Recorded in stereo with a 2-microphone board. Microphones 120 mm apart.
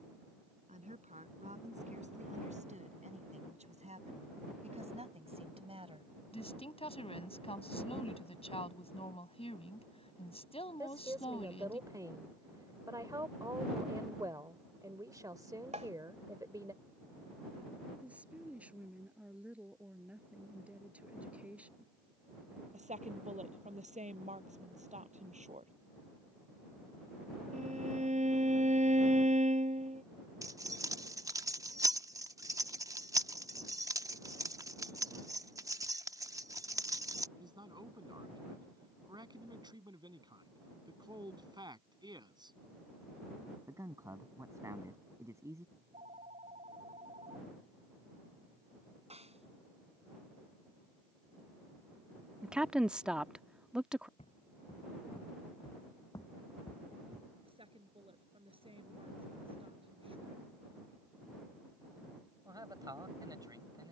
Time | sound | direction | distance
0.7 | a woman speaking | 85° right | ?
6.3 | a woman speaking | 55° left (ahead or behind) | ?
10.8 | a woman speaking | 30° right (ahead or behind) | ?
15.7 | a pop | 70° right (ahead or behind) | ?
18.0 | a woman speaking | 10° right (ahead or behind) | ?
22.7 | a woman speaking | 75° right (ahead or behind) | ?
27.5 | a violin | 75° right (ahead or behind) | ?
30.4 | keys jangling | 30° right (ahead or behind) | ?
37.4 | a man speaking | 35° right (ahead or behind) | ?
43.7 | a man speaking | 25° right (ahead or behind) | ?
45.8 | a phone ringing | 85° right | ?
49.1 | a snare drum | 60° right (ahead or behind) | ?
52.4 | a woman speaking | 10° right (ahead or behind) | ?
54.2 | footsteps | 65° left (ahead or behind) | ?
57.4 | a woman speaking | 50° right (ahead or behind) | ?
62.5 | a man speaking | 35° right (ahead or behind) | ?